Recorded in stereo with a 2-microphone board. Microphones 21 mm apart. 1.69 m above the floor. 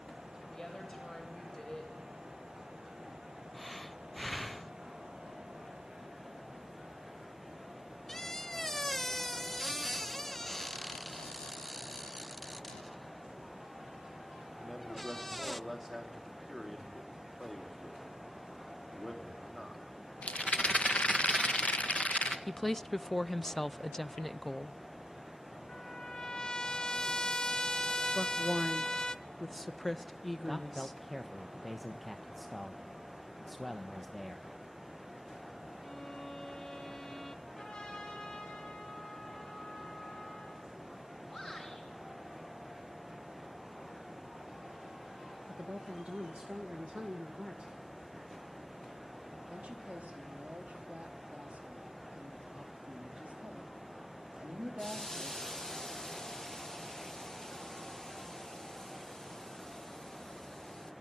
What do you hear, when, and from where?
0.4 s a woman speaking: 25° left (ahead or behind), 8.5 m
3.5 s breathing: centre (ahead or behind), 0.9 m
8.1 s a squeak: 15° left (ahead or behind), 0.5 m
14.6 s a man speaking: 25° right (ahead or behind), 4 m
20.2 s a rattle: 80° left, 1.7 m
22.5 s a woman speaking: 20° left (ahead or behind), 0.6 m
25.7 s a trumpet: 35° left (ahead or behind), 1.0 m
28.1 s a woman speaking: 15° left (ahead or behind), 1.5 m
30.5 s a man speaking: 5° right (ahead or behind), 1.2 m
35.8 s a violin: 25° left (ahead or behind), 1.3 m
37.5 s a trumpet: 45° left (ahead or behind), 9.5 m
41.3 s a shout: 25° left (ahead or behind), 3 m
45.5 s a woman speaking: 55° right (ahead or behind), 1.9 m
49.5 s a woman speaking: 85° right, 3.5 m
54.8 s a hiss: 30° left (ahead or behind), 0.9 m